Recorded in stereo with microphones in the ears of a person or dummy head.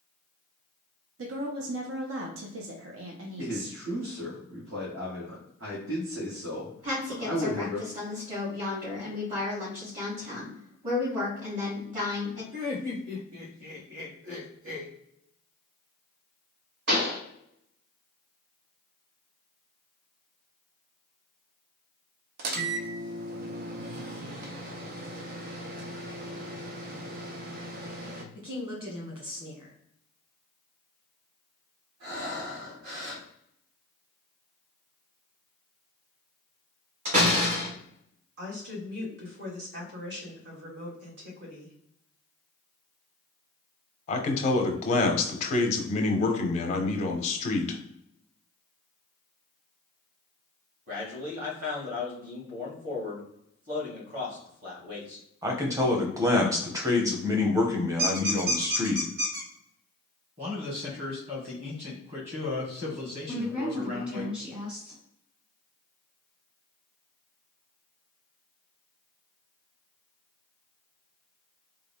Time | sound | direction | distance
1.2 | a woman speaking | 85° right | 0.6 m
3.4 | a man speaking | 75° right (ahead or behind) | 1.3 m
6.8 | a woman speaking | 45° right (ahead or behind) | 2 m
12.5 | laughter | 70° right (ahead or behind) | 1.9 m
16.9 | a pop | 60° right (ahead or behind) | 1.8 m
22.4 | a microwave | 60° right (ahead or behind) | 0.6 m
28.4 | a woman speaking | 25° right (ahead or behind) | 1.4 m
32.0 | breathing | 60° right (ahead or behind) | 2 m
37.0 | a door slam | 45° right (ahead or behind) | 1.2 m
38.4 | a woman speaking | 60° right (ahead or behind) | 1.6 m
44.1 | a man speaking | 40° left (ahead or behind) | 0.9 m
50.9 | a man speaking | 45° right (ahead or behind) | 1.9 m
55.4 | a man speaking | 15° right (ahead or behind) | 0.7 m
58.0 | a squeak | 60° right (ahead or behind) | 1.5 m
60.4 | a man speaking | 35° right (ahead or behind) | 1.6 m
63.3 | a woman speaking | 10° right (ahead or behind) | 1.6 m